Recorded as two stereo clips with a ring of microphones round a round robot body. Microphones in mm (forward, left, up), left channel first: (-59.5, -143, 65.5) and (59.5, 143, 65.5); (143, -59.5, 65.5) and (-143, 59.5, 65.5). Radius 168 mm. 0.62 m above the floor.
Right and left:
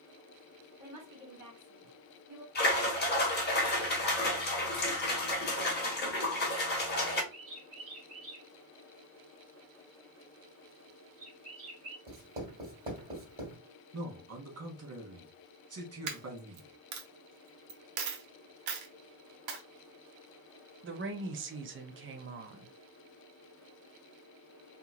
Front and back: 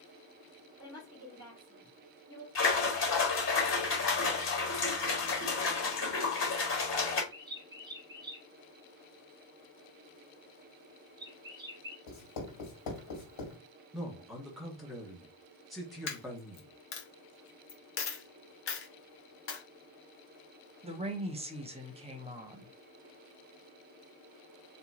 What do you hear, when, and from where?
0.8 s a woman speaking: 55° left, 2.0 m
2.5 s a splash: 60° right, 1.3 m
7.3 s a bird: 85° left, 1.0 m
12.1 s writing: 5° left, 1.7 m
13.9 s a man speaking: 65° left, 1.4 m
16.1 s a dropped coin: 30° left, 0.8 m
20.8 s a woman speaking: 95° left, 0.7 m